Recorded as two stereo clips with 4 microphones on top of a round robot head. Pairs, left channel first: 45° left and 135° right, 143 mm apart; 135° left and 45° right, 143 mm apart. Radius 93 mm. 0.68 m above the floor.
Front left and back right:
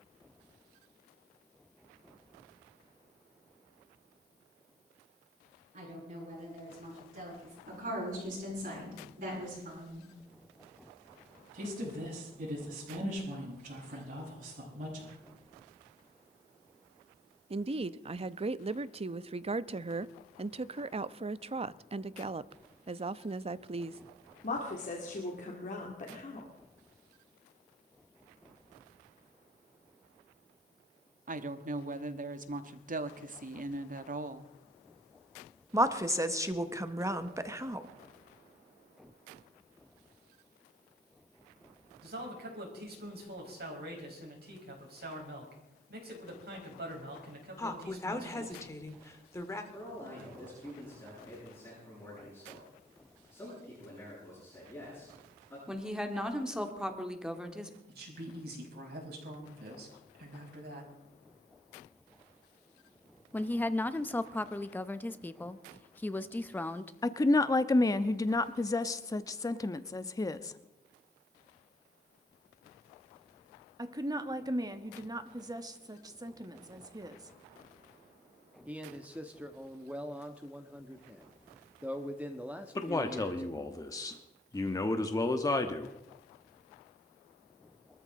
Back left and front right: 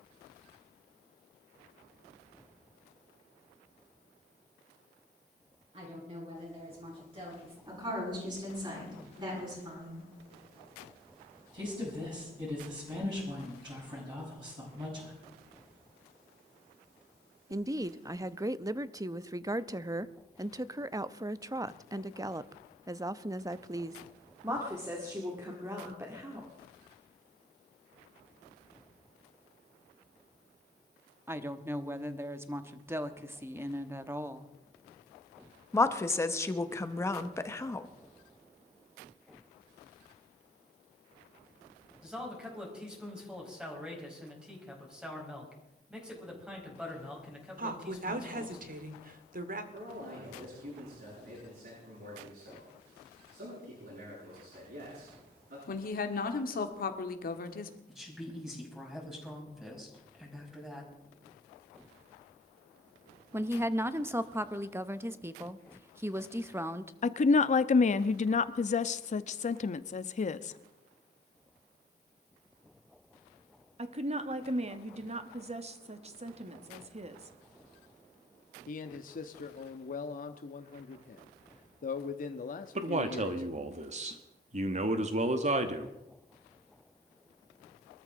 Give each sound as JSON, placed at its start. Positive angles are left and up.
{"t": 5.7, "sound": "a woman speaking", "azimuth_deg": -100, "distance_m": 9.0}
{"t": 7.7, "sound": "a woman speaking", "azimuth_deg": -105, "distance_m": 9.5}
{"t": 11.5, "sound": "a woman speaking", "azimuth_deg": -105, "distance_m": 7.0}
{"t": 17.5, "sound": "a woman speaking", "azimuth_deg": -105, "distance_m": 0.6}
{"t": 24.4, "sound": "a woman speaking", "azimuth_deg": 25, "distance_m": 2.0}
{"t": 31.3, "sound": "a woman speaking", "azimuth_deg": -120, "distance_m": 1.0}
{"t": 35.7, "sound": "a woman speaking", "azimuth_deg": 180, "distance_m": 1.1}
{"t": 42.0, "sound": "a man speaking", "azimuth_deg": -130, "distance_m": 4.5}
{"t": 47.6, "sound": "a woman speaking", "azimuth_deg": -25, "distance_m": 1.8}
{"t": 49.7, "sound": "a man speaking", "azimuth_deg": -25, "distance_m": 10.0}
{"t": 55.7, "sound": "a woman speaking", "azimuth_deg": 140, "distance_m": 1.6}
{"t": 57.9, "sound": "a woman speaking", "azimuth_deg": -135, "distance_m": 5.5}
{"t": 63.3, "sound": "a woman speaking", "azimuth_deg": -10, "distance_m": 0.8}
{"t": 67.0, "sound": "a woman speaking", "azimuth_deg": 110, "distance_m": 0.8}
{"t": 73.8, "sound": "a woman speaking", "azimuth_deg": -75, "distance_m": 1.4}
{"t": 78.7, "sound": "a man speaking", "azimuth_deg": 145, "distance_m": 0.9}
{"t": 82.8, "sound": "a man speaking", "azimuth_deg": -15, "distance_m": 1.1}